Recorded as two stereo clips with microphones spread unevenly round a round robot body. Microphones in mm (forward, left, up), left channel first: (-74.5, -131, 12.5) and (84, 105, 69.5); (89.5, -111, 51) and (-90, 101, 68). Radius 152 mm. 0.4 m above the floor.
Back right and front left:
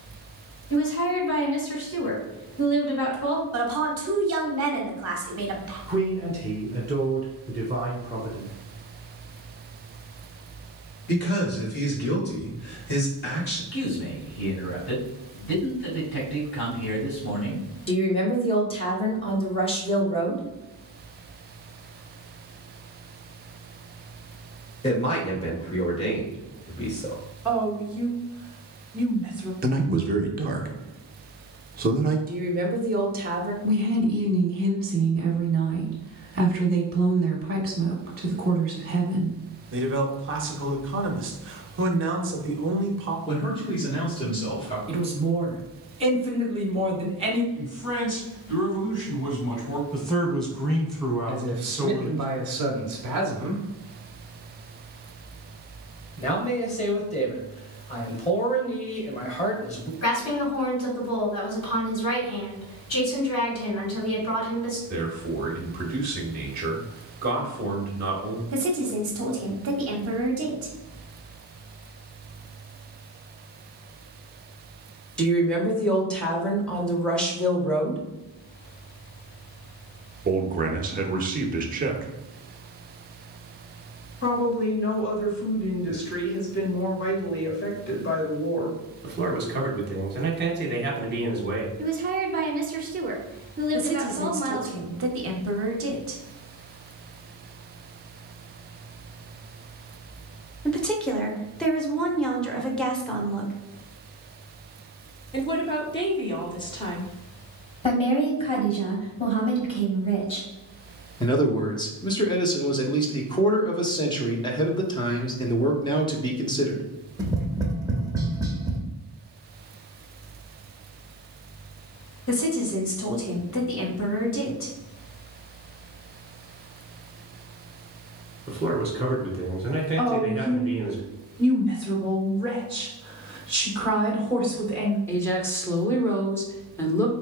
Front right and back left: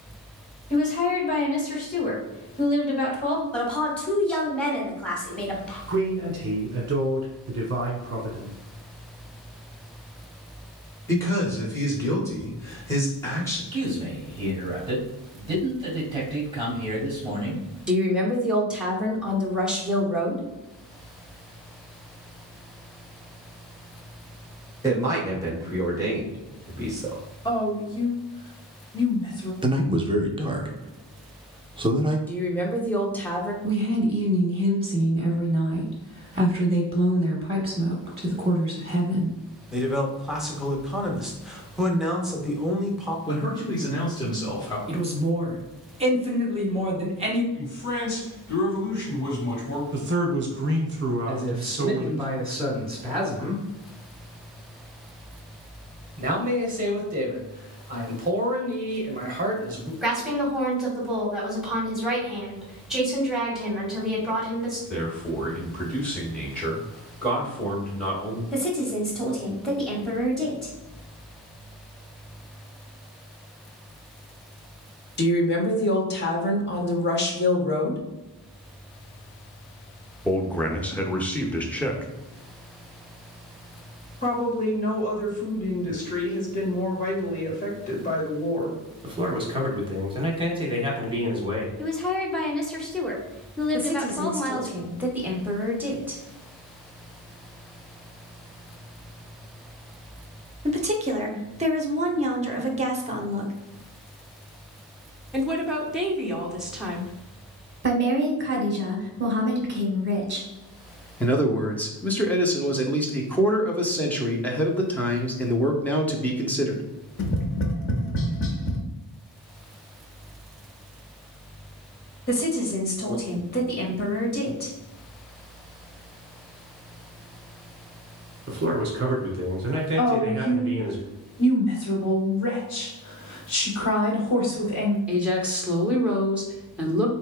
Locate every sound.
0.7 s a woman speaking: 105° right, 1.7 m
3.5 s a woman speaking: 30° left, 1.1 m
5.9 s a man speaking: 145° left, 1.2 m
11.1 s a man speaking: 125° right, 2.0 m
13.7 s a man speaking: 155° right, 2.5 m
17.9 s a woman speaking: 140° right, 1.0 m
24.8 s a man speaking: 155° right, 1.6 m
27.4 s a woman speaking: 55° right, 1.2 m
29.6 s a man speaking: 80° left, 0.8 m
32.3 s a woman speaking: 20° left, 0.9 m
33.6 s a woman speaking: 80° left, 1.1 m
39.7 s a man speaking: 40° left, 0.9 m
43.3 s a man speaking: 105° right, 1.3 m
44.9 s a man speaking: 115° left, 1.1 m
47.5 s a man speaking: 100° right, 2 m
49.9 s a man speaking: 160° left, 1.4 m
51.3 s a man speaking: 40° left, 1.1 m
56.2 s a man speaking: 175° right, 1.5 m
60.0 s a woman speaking: 140° right, 2 m
64.9 s a man speaking: 20° left, 1.2 m
68.5 s a woman speaking: 35° left, 1.1 m
75.2 s a woman speaking: 50° right, 1.1 m
80.2 s a man speaking: 20° left, 0.8 m
84.2 s a woman speaking: 100° right, 1.8 m
89.0 s a man speaking: 75° left, 1.1 m
91.8 s a woman speaking: 25° left, 0.9 m
93.7 s a woman speaking: 45° left, 0.9 m
100.7 s a woman speaking: 175° left, 0.9 m
105.3 s a woman speaking: 140° right, 1.0 m
107.8 s a woman speaking: 175° left, 1.6 m
111.2 s a man speaking: 120° right, 0.8 m
117.2 s tapping: 30° right, 0.9 m
122.3 s a woman speaking: 100° right, 1.7 m
128.5 s a man speaking: 150° left, 1.3 m
130.0 s a woman speaking: 50° right, 1.5 m
135.1 s a woman speaking: 145° right, 1.0 m